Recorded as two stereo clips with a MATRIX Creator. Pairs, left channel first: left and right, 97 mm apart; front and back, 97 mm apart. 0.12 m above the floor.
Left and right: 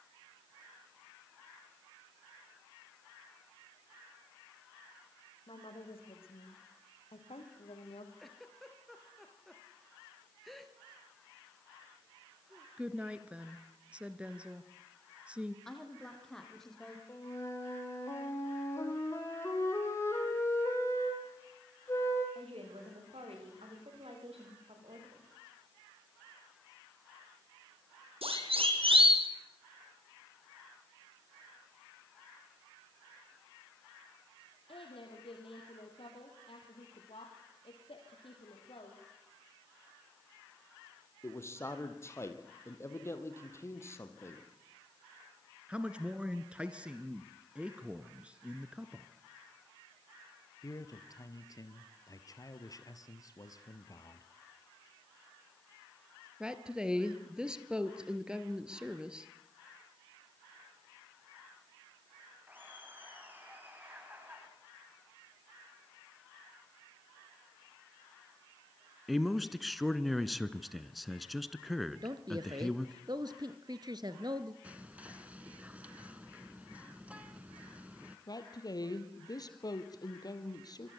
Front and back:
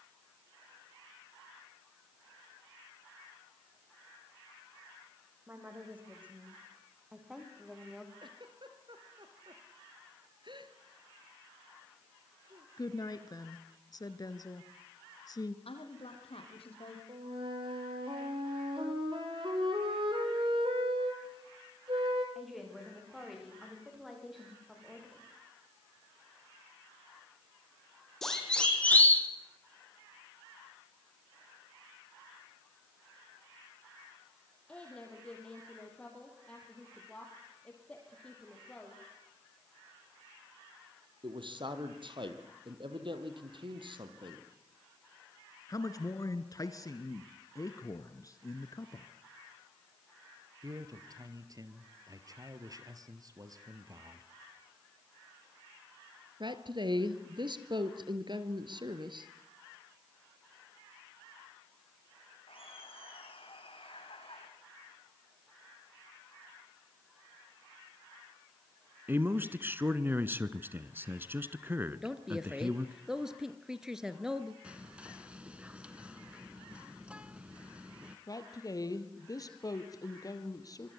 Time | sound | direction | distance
5.5 | a woman speaking | 110° left | 7 m
8.2 | a giggle | straight behind | 2.5 m
12.8 | a woman speaking | 15° right | 1.6 m
15.7 | a woman speaking | 5° left | 6.5 m
17.1 | a flute | 155° left | 5.5 m
22.4 | a woman speaking | 90° right | 9.5 m
28.2 | a siren | 85° right | 5 m
34.7 | a woman speaking | 80° left | 4.5 m
41.2 | a man speaking | 150° left | 3 m
45.7 | a man speaking | 15° right | 1.4 m
50.6 | a man speaking | 135° left | 2 m
56.4 | a woman speaking | 170° right | 2.5 m
62.5 | laughter | 20° right | 7 m
69.1 | a man speaking | 175° right | 1.2 m
72.0 | a woman speaking | 100° right | 1.6 m
74.6 | whispering | 130° right | 1.1 m
78.3 | a woman speaking | 50° left | 3 m